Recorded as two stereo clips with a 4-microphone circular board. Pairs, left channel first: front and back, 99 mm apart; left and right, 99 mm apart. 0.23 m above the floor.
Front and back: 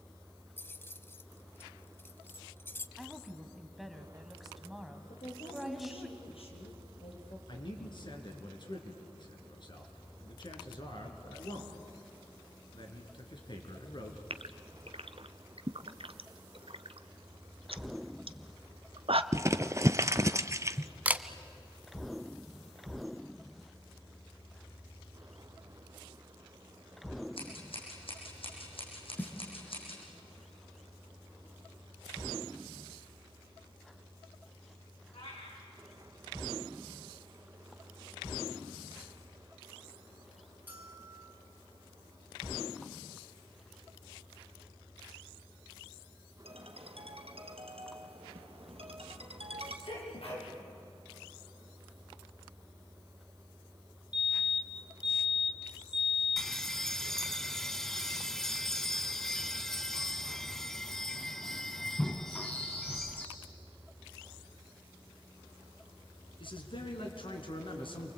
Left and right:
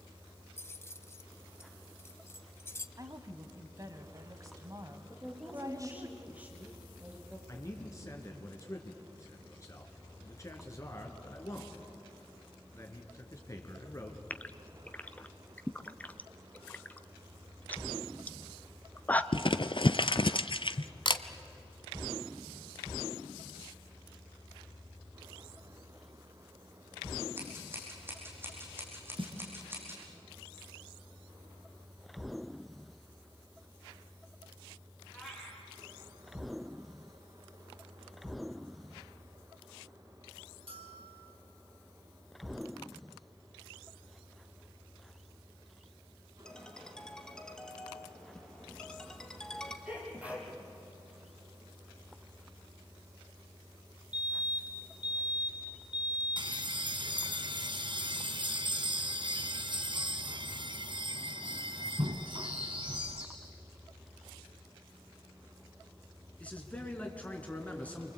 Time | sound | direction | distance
0.6 | keys jangling | 50° left | 0.8 m
3.0 | a woman speaking | 90° right | 1.6 m
5.1 | a woman speaking | 15° right | 6 m
7.5 | a man speaking | 35° left | 3.5 m
14.3 | a gasp | 165° left | 0.8 m
19.3 | crumpling | 120° left | 0.7 m
21.1 | a camera shutter | 110° left | 0.9 m
27.4 | scissors | 20° right | 5.5 m
29.2 | a snare drum | 65° right | 2.5 m
35.1 | a cat meowing | 5° left | 7.5 m
40.7 | a bell | 110° right | 3.5 m
46.5 | a ringtone | 170° left | 2 m
49.9 | a sneeze | 15° right | 7 m
54.1 | a fire alarm | 15° right | 3.5 m
56.4 | a bell | 85° right | 1.0 m
62.3 | a bird | 10° right | 8.5 m
66.4 | a man speaking | 15° left | 3.5 m